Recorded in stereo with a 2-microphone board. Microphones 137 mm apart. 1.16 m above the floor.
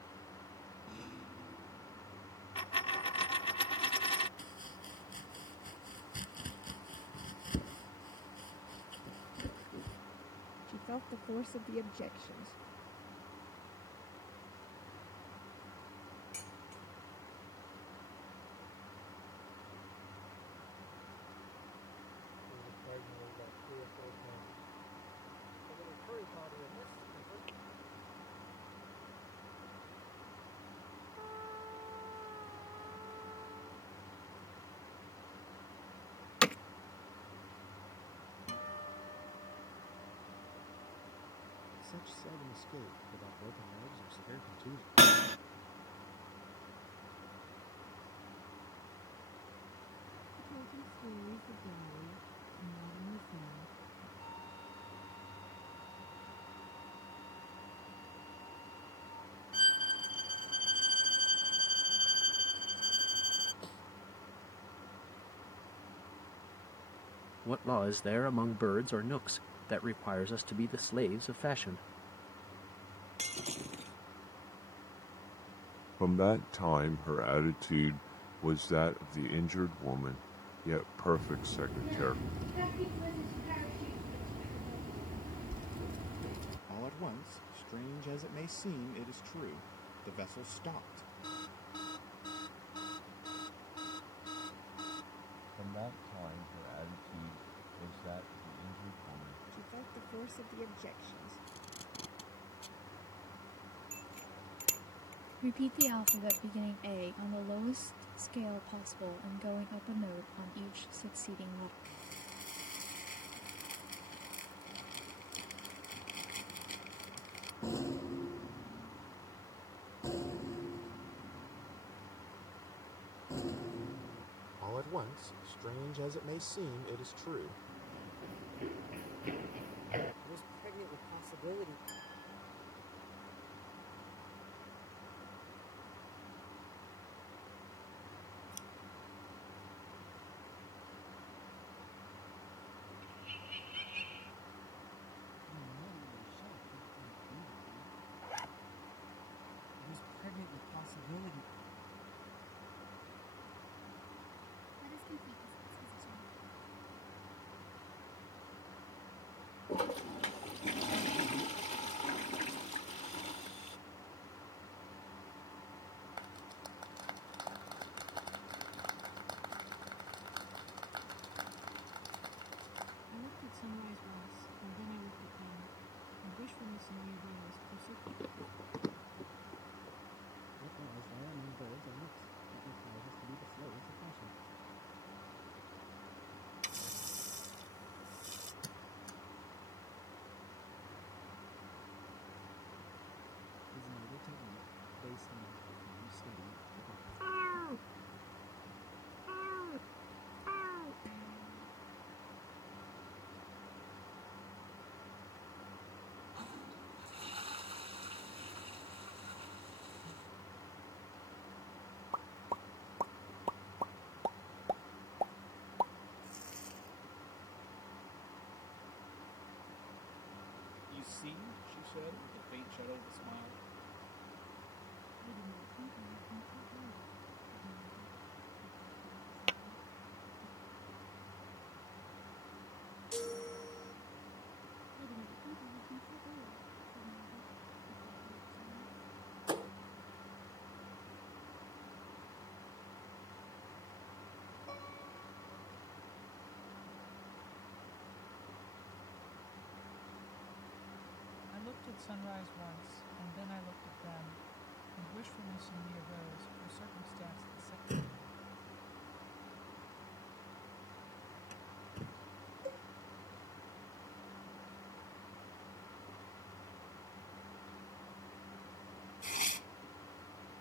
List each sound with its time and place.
0.9 s a rattle: 5° right (ahead or behind)
2.5 s a dropped coin: 40° left (ahead or behind)
4.4 s chopping: 75° left (ahead or behind)
10.7 s a woman speaking: 80° left
16.3 s dishes clattering: 60° right (ahead or behind)
22.5 s a man speaking: 80° left
25.7 s a man speaking: 15° left (ahead or behind)
27.5 s tapping: 80° right
31.2 s a trumpet: 35° right (ahead or behind)
36.4 s hammering: 5° left (ahead or behind)
38.5 s a guitar: 55° left (ahead or behind)
41.8 s a man speaking: 30° left (ahead or behind)
45.0 s hammering: 55° right (ahead or behind)
50.4 s a woman speaking: 70° left (ahead or behind)
54.2 s a flute: 45° left (ahead or behind)
59.5 s a violin: 75° right (ahead or behind)
63.6 s a snare drum: 40° left (ahead or behind)
67.5 s a man speaking: 10° left (ahead or behind)
73.2 s breaking glass: 50° right (ahead or behind)
76.0 s a man speaking: 25° left (ahead or behind)
81.2 s a child speaking: 75° right (ahead or behind)
86.7 s a man speaking: 70° left (ahead or behind)
91.2 s an alarm: 35° left (ahead or behind)
95.6 s a man speaking: 35° right (ahead or behind)
99.5 s a woman speaking: 65° left (ahead or behind)
101.5 s tape being pulled: 45° left (ahead or behind)
103.9 s a bicycle bell: 55° left (ahead or behind)
105.4 s a woman speaking: 85° right
111.8 s dishes clattering: 80° left
117.6 s a rattle: 20° left (ahead or behind)
124.6 s a man speaking: 35° right (ahead or behind)
127.7 s running footsteps: 70° right (ahead or behind)
130.2 s a man speaking: 85° right
131.9 s a clink: 80° left
138.5 s scissors: 65° left (ahead or behind)
143.0 s laughter: 80° right
145.5 s a man speaking: 50° left (ahead or behind)
148.2 s a zipper: 20° left (ahead or behind)
149.8 s a man speaking: 80° left
154.8 s a woman speaking: 85° right
159.7 s a toilet flushing: 55° left (ahead or behind)
166.2 s a clap: 35° right (ahead or behind)
173.1 s a woman speaking: 60° right (ahead or behind)
178.1 s running footsteps: centre (ahead or behind); by 180.0 s 40° left (ahead or behind)
180.6 s a man speaking: 35° right (ahead or behind)
186.6 s a running tap: 70° right (ahead or behind)
188.6 s a squeak: 30° left (ahead or behind)
193.7 s a man speaking: centre (ahead or behind)
197.1 s a cat meowing: 20° right (ahead or behind)
201.1 s dishes clattering: 65° left (ahead or behind)
206.3 s a toilet flushing: 45° right (ahead or behind)
212.1 s a pop: 45° right (ahead or behind)
216.2 s a dropped coin: 5° left (ahead or behind)
220.9 s a man speaking: 70° right (ahead or behind)
225.2 s a woman speaking: 70° right (ahead or behind)
229.5 s tapping: 50° right (ahead or behind)
233.1 s a chime: 5° left (ahead or behind)
235.0 s a woman speaking: 40° right (ahead or behind)
239.5 s a thud: 35° right (ahead or behind)
244.7 s a piano: 25° left (ahead or behind)
251.5 s a woman speaking: centre (ahead or behind)
257.9 s a door slam: 65° right (ahead or behind)
262.6 s a cowbell: 85° right
269.2 s tearing paper: 75° left (ahead or behind)